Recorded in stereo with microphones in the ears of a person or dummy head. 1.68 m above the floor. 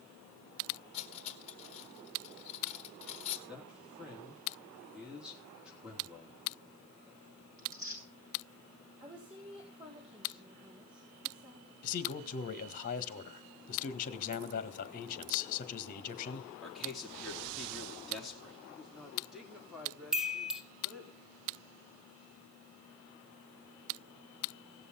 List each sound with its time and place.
0.9 s cutlery clinking: 40° left (ahead or behind), 1.3 m
3.5 s a man speaking: centre (ahead or behind), 3.5 m
7.6 s tearing paper: 15° right (ahead or behind), 9.5 m
9.0 s a woman speaking: 30° right (ahead or behind), 3.5 m
11.8 s a man speaking: 50° left (ahead or behind), 1.7 m
16.6 s a man speaking: 5° left (ahead or behind), 4.5 m
18.7 s a woman speaking: 5° left (ahead or behind), 4 m
20.1 s a chime: centre (ahead or behind), 1.6 m